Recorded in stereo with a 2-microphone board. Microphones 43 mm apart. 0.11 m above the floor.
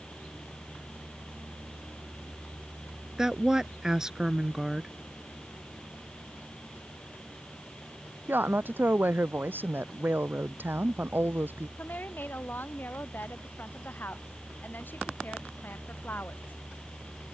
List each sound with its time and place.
3.2 s a woman speaking: 15° right (ahead or behind)
8.3 s a woman speaking: 50° right (ahead or behind)
11.8 s a woman speaking: 50° left (ahead or behind)